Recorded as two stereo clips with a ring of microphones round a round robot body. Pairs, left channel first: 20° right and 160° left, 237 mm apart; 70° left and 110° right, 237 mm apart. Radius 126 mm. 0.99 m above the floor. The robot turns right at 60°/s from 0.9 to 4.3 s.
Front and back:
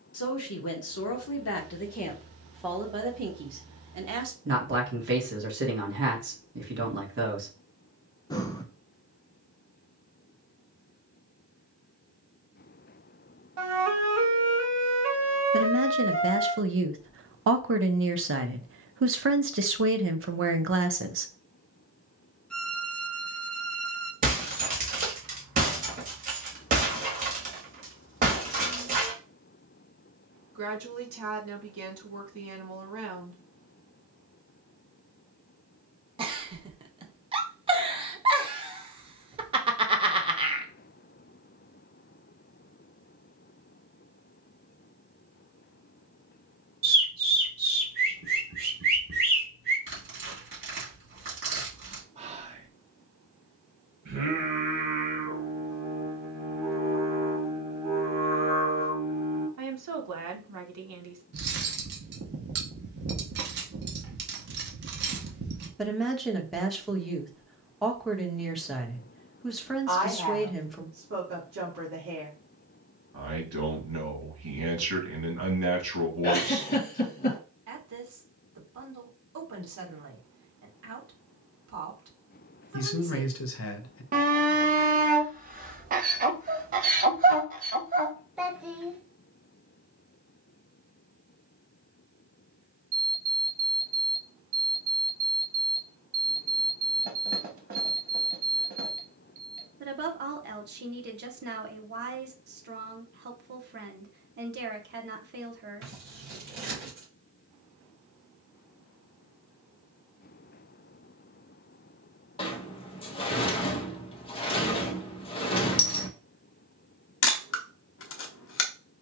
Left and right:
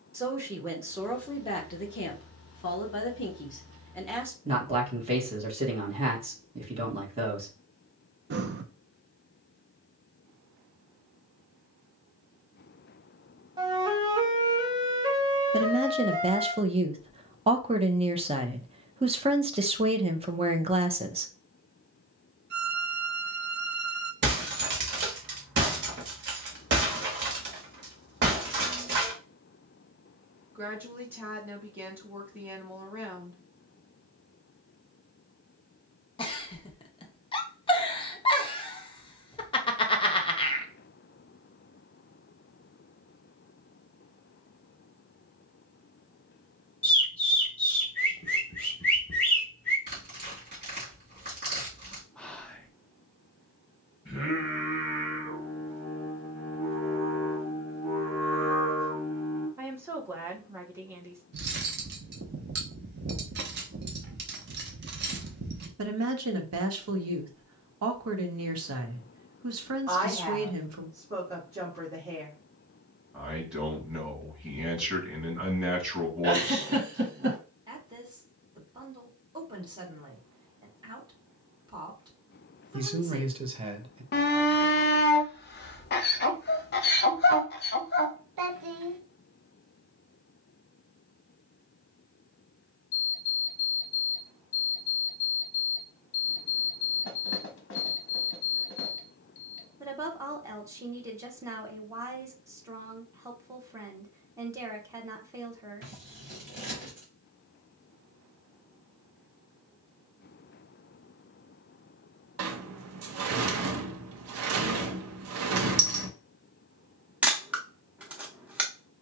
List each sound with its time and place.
0.1 s a woman speaking: 35° right, 1.2 m; by 4.3 s 170° left, 1.2 m
4.5 s a man speaking: 175° right, 1.6 m
8.3 s breathing: 90° right, 0.6 m
13.6 s a flute: 175° left, 0.7 m
15.5 s a woman speaking: 175° right, 0.6 m
22.5 s a violin: 105° right, 0.6 m
24.2 s breaking glass: 150° right, 1.2 m
30.6 s a woman speaking: 165° left, 1.7 m
36.2 s a giggle: 115° left, 0.8 m
46.8 s a bird: 150° left, 0.9 m
49.9 s tearing paper: 165° right, 3 m
52.1 s whispering: 150° left, 0.6 m
54.0 s singing: 160° left, 2.5 m
59.6 s a woman speaking: 170° left, 1.1 m
61.3 s cutlery clinking: 160° right, 0.8 m
65.8 s a woman speaking: 110° right, 1.1 m
69.9 s a woman speaking: 175° right, 2.0 m
73.1 s a man speaking: 160° left, 2 m
76.2 s a giggle: 75° right, 1.5 m
77.7 s a woman speaking: 175° left, 1.8 m
82.7 s a man speaking: 45° right, 0.8 m
84.1 s a shout: 110° left, 0.7 m
88.4 s a child speaking: 115° right, 0.6 m
92.9 s an alarm clock: 105° left, 0.7 m
99.8 s a woman speaking: 175° left, 1.1 m
105.8 s scissors: 165° right, 2.5 m
112.4 s a sliding door: 90° right, 0.6 m
117.2 s a camera shutter: 30° right, 0.5 m